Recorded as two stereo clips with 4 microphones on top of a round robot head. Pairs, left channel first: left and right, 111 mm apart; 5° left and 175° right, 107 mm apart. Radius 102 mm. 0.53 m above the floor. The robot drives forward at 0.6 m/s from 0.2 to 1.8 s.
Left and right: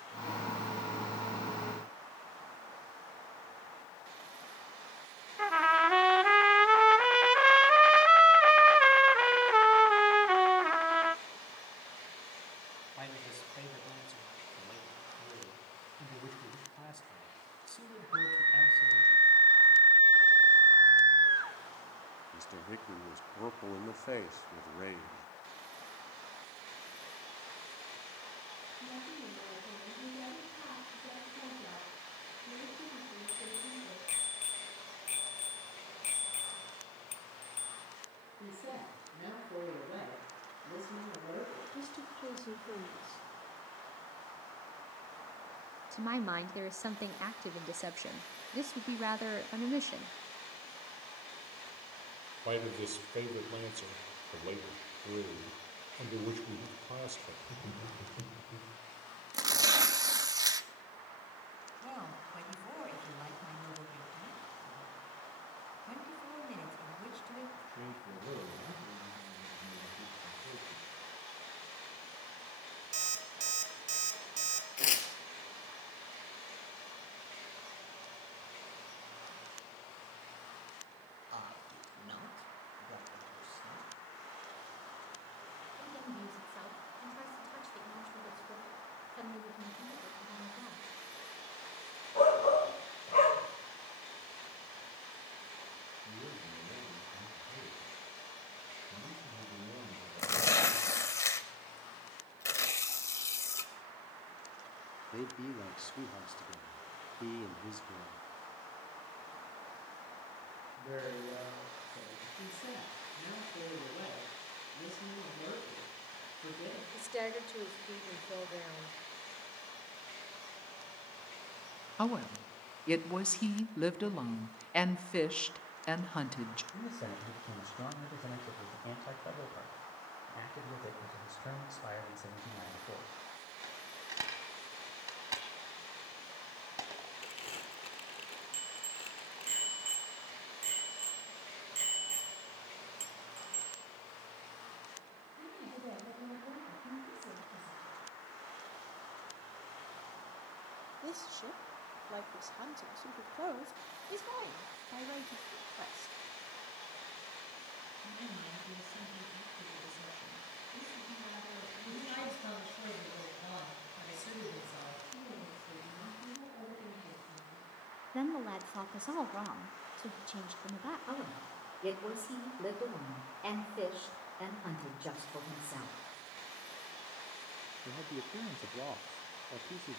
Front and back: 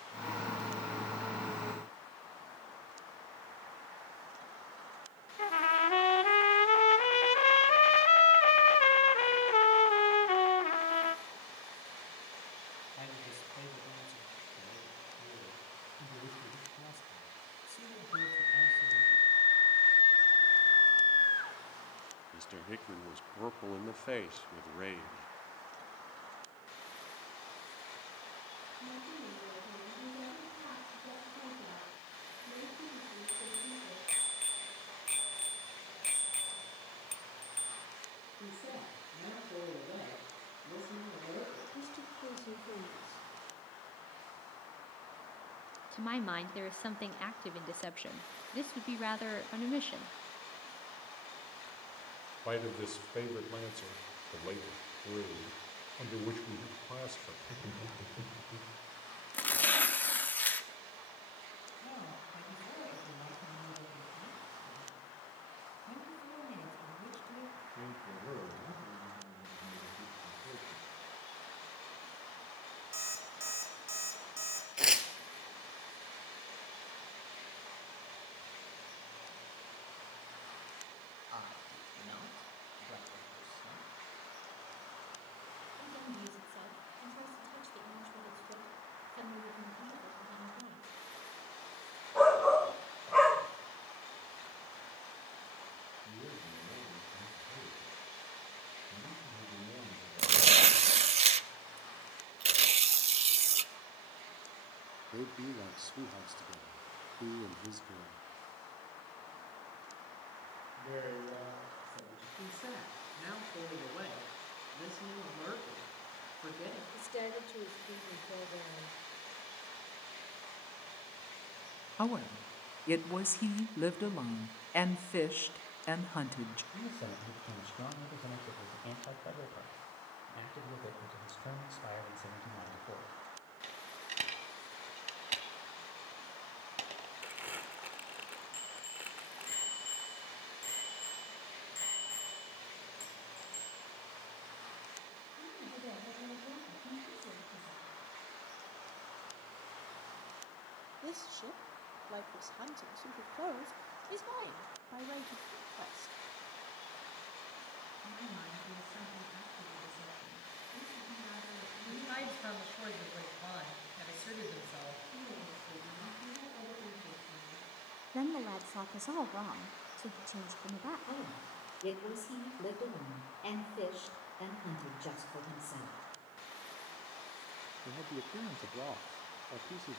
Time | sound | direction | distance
5.4 | a trumpet | 5° right | 0.7 m
13.0 | a man speaking | 5° left | 4.5 m
18.1 | a scream | 40° right | 1.5 m
22.3 | a man speaking | 80° left | 1.1 m
28.8 | a woman speaking | 170° left | 8.5 m
33.3 | a bicycle bell | 90° left | 2 m
38.4 | a woman speaking | 130° right | 8.5 m
41.7 | a woman speaking | 10° left | 1.7 m
45.9 | a woman speaking | 60° right | 0.7 m
52.5 | a man speaking | 80° right | 2.5 m
57.4 | laughter | 115° left | 2 m
59.3 | tearing paper | 60° right | 1.2 m
61.8 | a woman speaking | straight ahead | 5.5 m
67.6 | a man speaking | 85° right | 6.5 m
72.9 | an alarm clock | 105° right | 2.5 m
74.8 | tearing paper | 100° left | 3 m
81.3 | a man speaking | 125° right | 3.5 m
85.8 | a woman speaking | 175° right | 3 m
92.2 | a shout | 90° left | 2 m
96.0 | a man speaking | 130° right | 3.5 m
100.2 | tearing paper | 160° left | 0.5 m
105.1 | a man speaking | 170° left | 1.2 m
110.8 | a man speaking | 160° right | 9 m
112.4 | a woman speaking | 105° left | 5.5 m
116.9 | a woman speaking | 5° right | 2 m
122.0 | a woman speaking | 25° left | 1.2 m
126.7 | a man speaking | 35° left | 2.5 m
133.6 | a dropped coin | 155° right | 1.6 m
137.2 | crumpling | 115° left | 2 m
138.5 | a bicycle bell | 70° right | 5 m
145.4 | a woman speaking | 135° right | 3.5 m
151.0 | a woman speaking | 135° right | 1.1 m
158.0 | a woman speaking | 65° right | 7 m
161.9 | a woman speaking | 85° left | 9.5 m
165.1 | a woman speaking | 130° left | 9.5 m
168.1 | a woman speaking | 160° right | 1.2 m
171.1 | a woman speaking | 10° right | 2.5 m
177.8 | a man speaking | 140° right | 0.9 m